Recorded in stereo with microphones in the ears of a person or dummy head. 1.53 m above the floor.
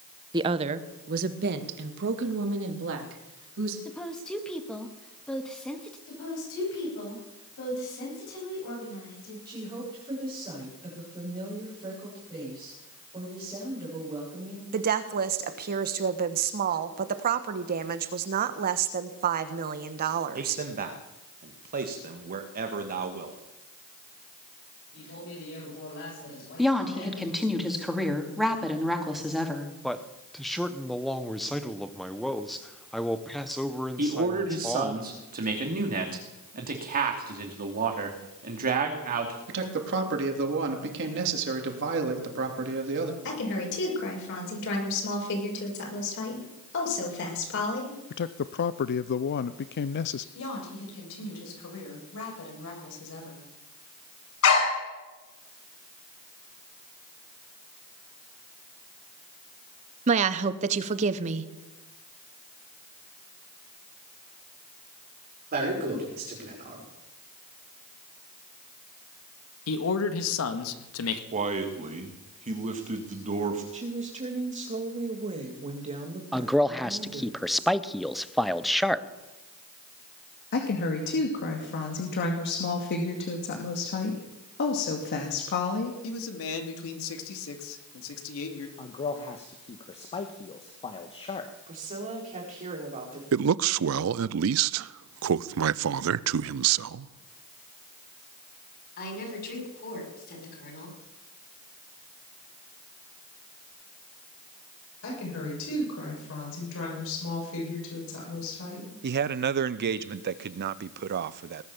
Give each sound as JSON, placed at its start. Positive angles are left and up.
{"t": 0.3, "sound": "a woman speaking", "side_deg": -15, "distance_m": 0.8}
{"t": 3.9, "sound": "a woman speaking", "side_deg": 5, "distance_m": 1.7}
{"t": 6.1, "sound": "a woman speaking", "side_deg": 60, "distance_m": 9.5}
{"t": 9.4, "sound": "a woman speaking", "side_deg": -25, "distance_m": 6.5}
{"t": 14.7, "sound": "a woman speaking", "side_deg": -55, "distance_m": 1.1}
{"t": 20.4, "sound": "a man speaking", "side_deg": -55, "distance_m": 1.9}
{"t": 24.9, "sound": "a man speaking", "side_deg": 70, "distance_m": 8.0}
{"t": 26.6, "sound": "a woman speaking", "side_deg": 5, "distance_m": 2.5}
{"t": 29.8, "sound": "a man speaking", "side_deg": -5, "distance_m": 1.0}
{"t": 34.0, "sound": "a man speaking", "side_deg": -55, "distance_m": 2.5}
{"t": 39.5, "sound": "a man speaking", "side_deg": -55, "distance_m": 3.0}
{"t": 43.2, "sound": "a woman speaking", "side_deg": 70, "distance_m": 6.5}
{"t": 48.1, "sound": "a man speaking", "side_deg": 50, "distance_m": 0.5}
{"t": 50.4, "sound": "a woman speaking", "side_deg": 85, "distance_m": 6.0}
{"t": 54.4, "sound": "a dog barking", "side_deg": 75, "distance_m": 5.5}
{"t": 60.1, "sound": "a woman speaking", "side_deg": -35, "distance_m": 1.0}
{"t": 65.5, "sound": "a man speaking", "side_deg": -55, "distance_m": 5.5}
{"t": 69.7, "sound": "a man speaking", "side_deg": 75, "distance_m": 1.7}
{"t": 71.3, "sound": "a man speaking", "side_deg": -45, "distance_m": 2.0}
{"t": 73.7, "sound": "a woman speaking", "side_deg": -40, "distance_m": 2.0}
{"t": 76.3, "sound": "a man speaking", "side_deg": 5, "distance_m": 0.6}
{"t": 80.5, "sound": "a woman speaking", "side_deg": 55, "distance_m": 2.0}
{"t": 86.0, "sound": "a man speaking", "side_deg": 80, "distance_m": 2.5}
{"t": 88.8, "sound": "a man speaking", "side_deg": 25, "distance_m": 1.1}
{"t": 91.7, "sound": "a woman speaking", "side_deg": -45, "distance_m": 4.0}
{"t": 93.3, "sound": "a man speaking", "side_deg": -70, "distance_m": 0.5}
{"t": 99.0, "sound": "a woman speaking", "side_deg": 55, "distance_m": 6.5}
{"t": 105.0, "sound": "a woman speaking", "side_deg": 80, "distance_m": 7.0}
{"t": 109.0, "sound": "a man speaking", "side_deg": -65, "distance_m": 0.7}